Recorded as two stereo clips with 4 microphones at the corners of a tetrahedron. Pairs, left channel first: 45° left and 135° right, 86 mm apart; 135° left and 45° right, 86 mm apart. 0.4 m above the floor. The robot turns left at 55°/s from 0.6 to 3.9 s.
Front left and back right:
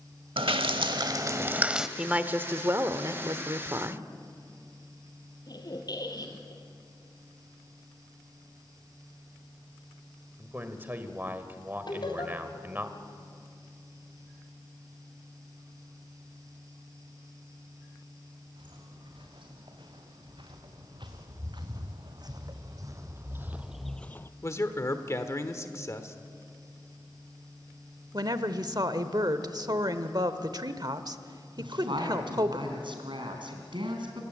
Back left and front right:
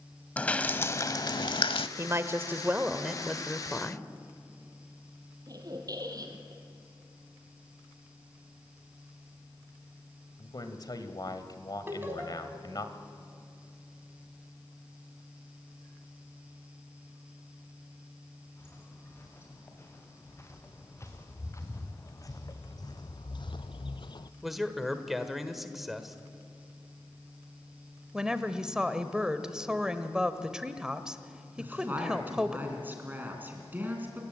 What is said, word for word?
He might just as well own it, was the reply. I'm going to tell you why I can walk anywhere now, and not... Was your herb gathering a success? Whenever he saw a bird soaring above the treetops, he couldn't help hoping.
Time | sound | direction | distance
0.4 | dripping | 150° right | 0.6 m
2.0 | a woman speaking | 60° right | 1.0 m
5.5 | a squeak | 5° left | 2.5 m
10.4 | a man speaking | 160° left | 1.6 m
11.9 | laughter | 20° left | 3.5 m
18.6 | footsteps | 160° right | 5.5 m
24.4 | a man speaking | 40° left | 1.4 m
28.1 | a woman speaking | 125° right | 1.2 m
31.6 | a woman speaking | 110° right | 3.5 m